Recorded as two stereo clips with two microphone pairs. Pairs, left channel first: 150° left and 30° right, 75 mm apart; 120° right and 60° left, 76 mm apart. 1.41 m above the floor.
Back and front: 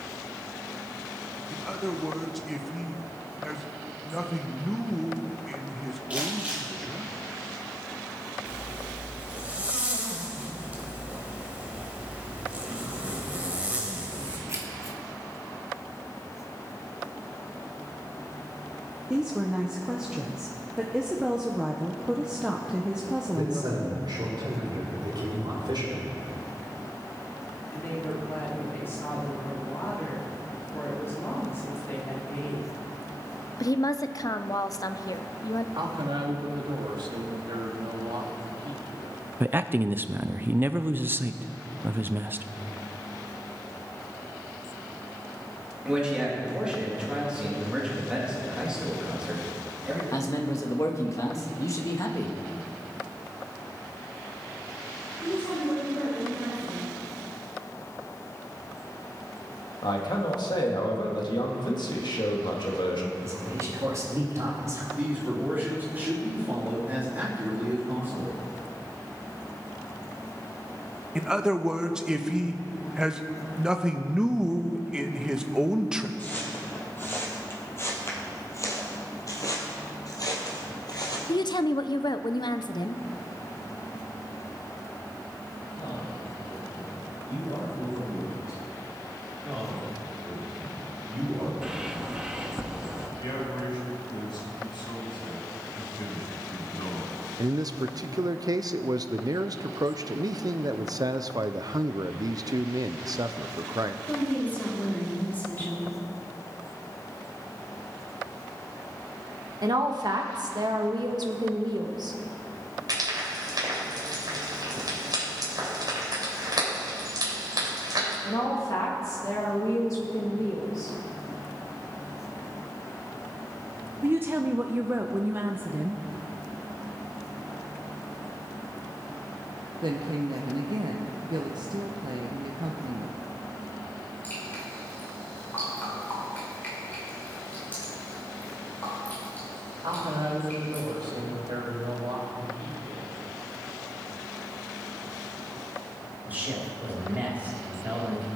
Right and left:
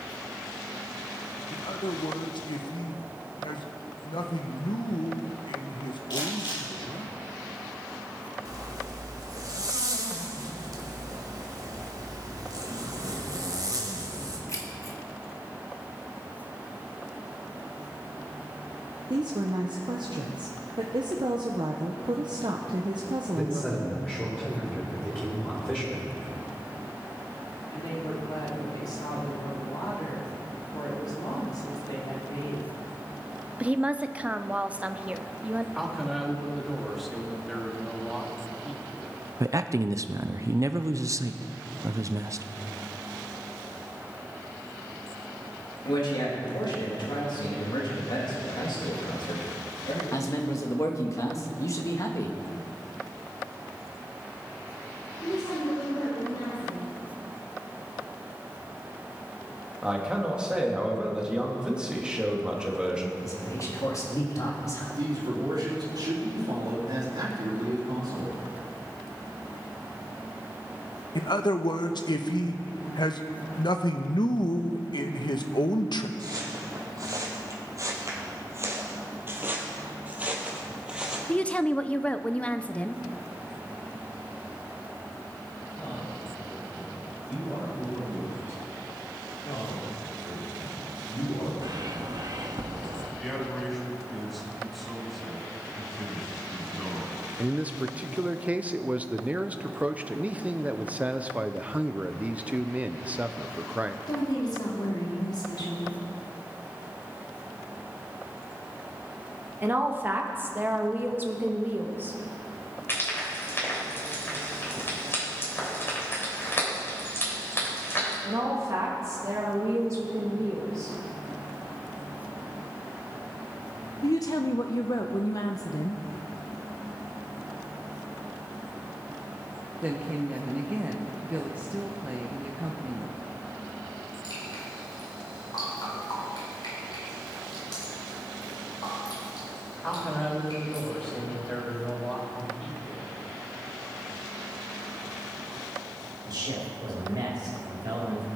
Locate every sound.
1.5 s a man speaking: 120° right, 1.2 m
6.1 s crumpling: 105° right, 6 m
8.4 s a zipper: 35° left, 2.5 m
14.5 s keys jangling: 80° right, 1.7 m
19.1 s a woman speaking: 45° left, 0.9 m
23.3 s a man speaking: 45° right, 5.5 m
27.7 s a woman speaking: 150° right, 3.5 m
33.6 s a woman speaking: 135° left, 0.5 m
35.8 s a man speaking: 30° right, 2 m
39.4 s a man speaking: 20° left, 0.5 m
45.9 s a man speaking: 105° right, 3 m
50.1 s a man speaking: 165° right, 1.6 m
55.2 s a woman speaking: 150° right, 5.5 m
59.8 s a man speaking: 140° left, 2.5 m
63.2 s a man speaking: 75° right, 3 m
65.0 s a man speaking: 35° left, 3.5 m
71.2 s a man speaking: 110° right, 1.0 m
76.2 s footsteps: 85° left, 3 m; by 81.2 s 140° left, 3 m
81.3 s a woman speaking: 170° left, 0.6 m
85.8 s a man speaking: 175° right, 7 m
89.4 s a man speaking: 110° right, 4 m
91.6 s a bird: 45° left, 1.1 m
93.2 s a man speaking: 150° left, 5 m
97.4 s a man speaking: 15° right, 0.7 m
104.1 s a woman speaking: 145° right, 4 m
109.6 s a woman speaking: 5° right, 1.6 m
112.9 s frying: 60° right, 4 m
118.2 s a woman speaking: 110° left, 2 m
124.0 s a woman speaking: 85° right, 0.7 m
129.8 s a woman speaking: 10° right, 0.9 m
134.2 s dripping: 145° right, 5 m
139.8 s a man speaking: 45° right, 5 m
146.3 s a man speaking: 35° left, 3.5 m